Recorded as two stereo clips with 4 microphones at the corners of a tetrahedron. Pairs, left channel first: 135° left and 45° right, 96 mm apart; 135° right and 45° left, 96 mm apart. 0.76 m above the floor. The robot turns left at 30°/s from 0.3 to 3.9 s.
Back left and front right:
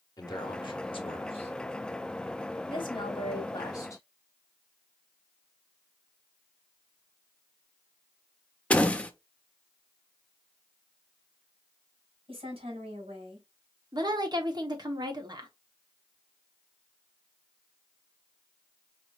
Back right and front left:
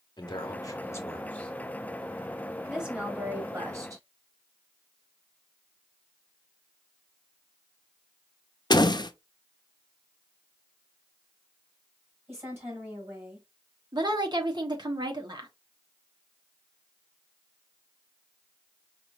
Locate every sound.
0.2 s a man speaking: straight behind, 1.5 m; by 1.5 s 145° left, 1.5 m
2.7 s a woman speaking: 130° left, 1.5 m; by 4.0 s 90° left, 1.5 m
8.7 s a door slam: 155° right, 0.5 m
12.3 s a woman speaking: 20° right, 4 m
13.9 s a woman speaking: straight ahead, 1.2 m